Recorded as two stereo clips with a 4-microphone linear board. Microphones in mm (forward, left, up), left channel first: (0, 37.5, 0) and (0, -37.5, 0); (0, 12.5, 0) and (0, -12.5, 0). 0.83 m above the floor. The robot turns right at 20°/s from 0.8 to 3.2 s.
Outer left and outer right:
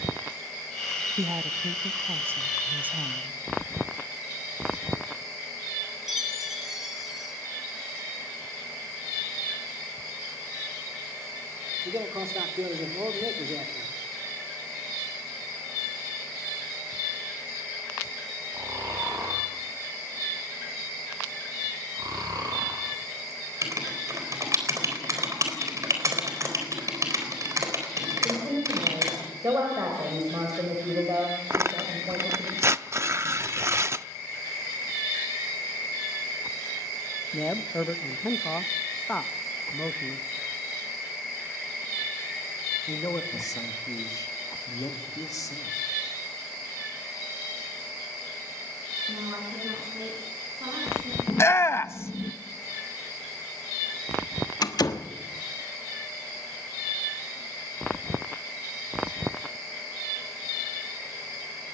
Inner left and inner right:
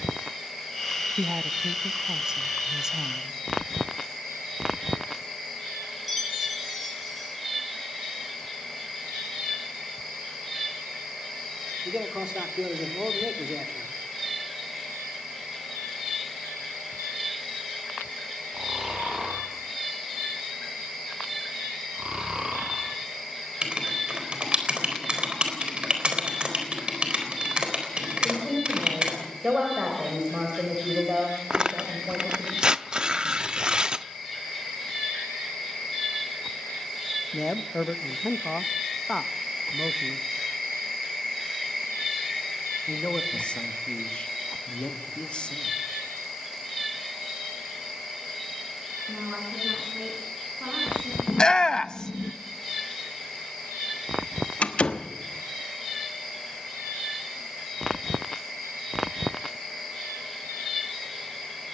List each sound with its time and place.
1.2 s a woman speaking: 65° right, 0.7 m; by 3.4 s 25° right, 0.7 m
6.1 s a chime: 5° right (ahead or behind), 7.5 m
11.8 s a man speaking: 40° right (ahead or behind), 1.6 m
18.5 s snoring: 55° right (ahead or behind), 5 m
23.6 s writing: 45° right (ahead or behind), 4 m
28.2 s a woman speaking: 45° right (ahead or behind), 4 m
31.5 s tearing paper: 40° right (ahead or behind), 0.6 m
37.3 s a man speaking: 10° left (ahead or behind), 0.8 m
42.9 s a man speaking: 50° left (ahead or behind), 1.7 m
49.1 s a woman speaking: 60° right (ahead or behind), 7.5 m
51.3 s a shout: 35° left (ahead or behind), 0.7 m
54.6 s a door slam: 60° left (ahead or behind), 1.1 m